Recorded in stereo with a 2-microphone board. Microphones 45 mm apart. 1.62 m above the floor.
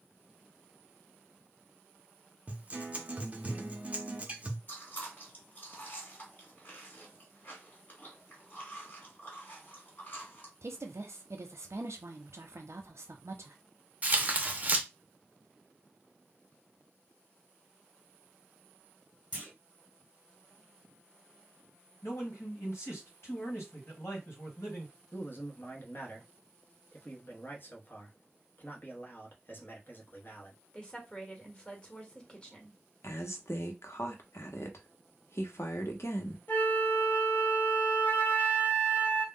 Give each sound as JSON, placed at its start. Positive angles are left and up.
{"t": 2.5, "sound": "a guitar", "side_deg": -30, "distance_m": 0.5}
{"t": 4.7, "sound": "chewing", "side_deg": 40, "distance_m": 1.7}
{"t": 10.6, "sound": "a woman speaking", "side_deg": -75, "distance_m": 0.6}
{"t": 14.0, "sound": "tearing paper", "side_deg": -30, "distance_m": 0.6}
{"t": 19.3, "sound": "a clunk", "side_deg": -20, "distance_m": 1.2}
{"t": 22.0, "sound": "a man speaking", "side_deg": 70, "distance_m": 1.4}
{"t": 25.1, "sound": "a man speaking", "side_deg": 45, "distance_m": 0.8}
{"t": 30.7, "sound": "a woman speaking", "side_deg": 20, "distance_m": 1.0}
{"t": 33.0, "sound": "a woman speaking", "side_deg": 70, "distance_m": 0.7}
{"t": 36.5, "sound": "a flute", "side_deg": 45, "distance_m": 0.7}